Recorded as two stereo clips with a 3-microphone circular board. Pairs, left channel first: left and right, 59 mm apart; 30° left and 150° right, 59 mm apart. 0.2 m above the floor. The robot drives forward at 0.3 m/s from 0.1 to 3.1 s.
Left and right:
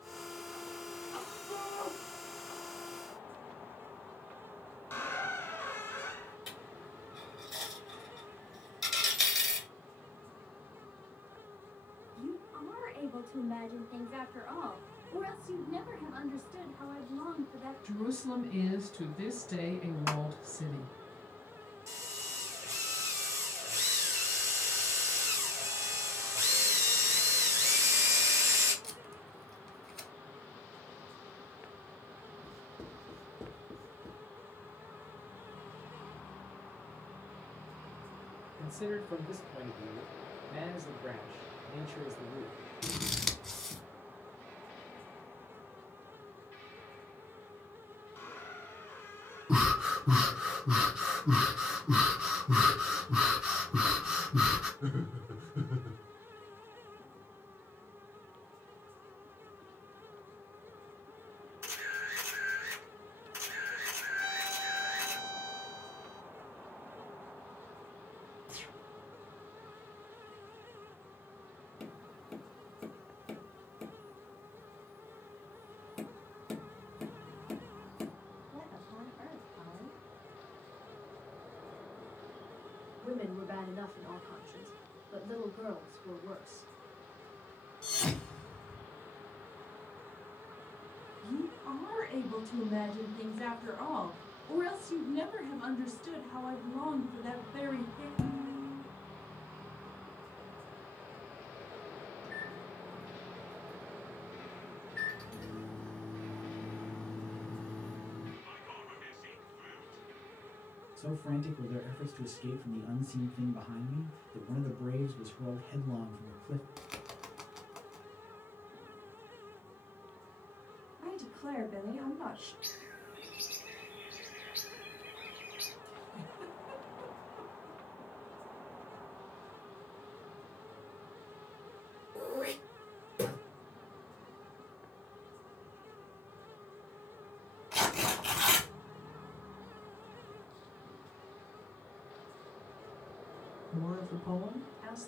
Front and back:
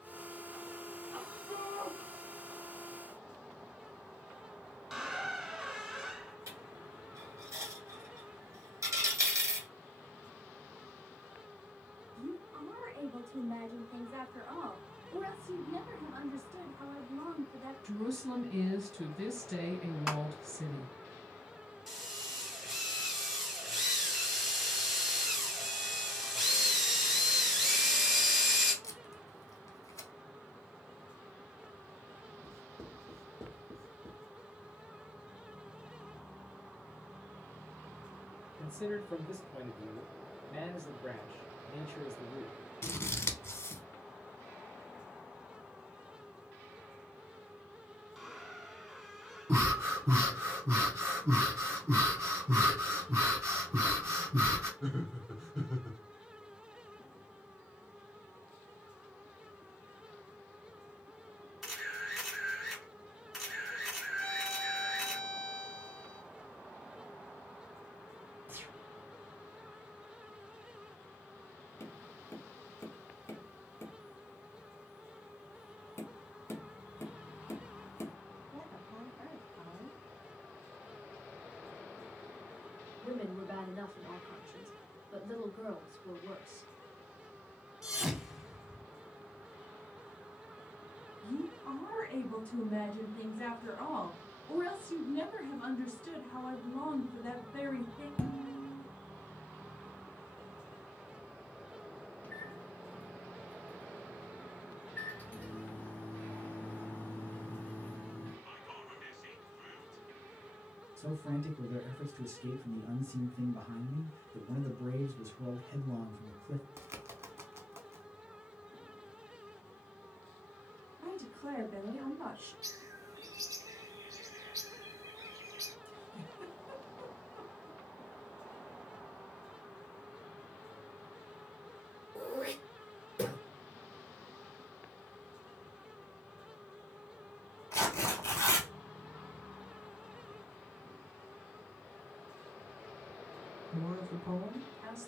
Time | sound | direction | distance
1.5 | a shout | 90° right | 1.3 m
4.9 | a squeak | 130° left | 0.5 m
6.5 | a dropped coin | straight behind | 1.5 m
12.2 | a woman speaking | 150° right | 1.6 m
17.8 | a woman speaking | 110° left | 1.3 m
20.1 | crushing | 75° right | 2 m
21.9 | a drill | 60° right | 1.7 m
28.8 | tape being pulled | 5° left | 0.9 m
32.4 | writing | 175° right | 1.2 m
38.6 | a man speaking | 25° right | 1.0 m
42.8 | scissors | 5° left | 0.6 m
48.1 | a squeak | 125° left | 0.7 m
49.5 | breathing | 170° right | 2 m
54.8 | laughter | 55° right | 1.8 m
61.6 | a camera shutter | 65° right | 1.4 m
64.2 | a violin | 40° left | 1.1 m
68.5 | a gunshot | 130° right | 0.9 m
71.8 | tapping | 5° left | 1.0 m
78.5 | a woman speaking | 65° right | 1.0 m
83.0 | a woman speaking | 70° right | 1.7 m
87.8 | a thud | 140° left | 0.5 m
91.2 | a woman speaking | 15° left | 1.4 m
98.2 | dishes clattering | 20° left | 0.8 m
102.2 | a microwave | 25° left | 1.1 m
108.5 | whispering | 75° right | 1.0 m
111.0 | a man speaking | 130° right | 1.7 m
116.8 | a bird | 170° right | 0.6 m
121.0 | a woman speaking | 150° right | 1.4 m
122.6 | a bird | 150° right | 0.5 m
125.8 | a giggle | 125° right | 1.4 m
132.2 | throat clearing | 35° right | 1.4 m
137.7 | tearing paper | 10° right | 1.4 m
143.7 | a woman speaking | 160° right | 2 m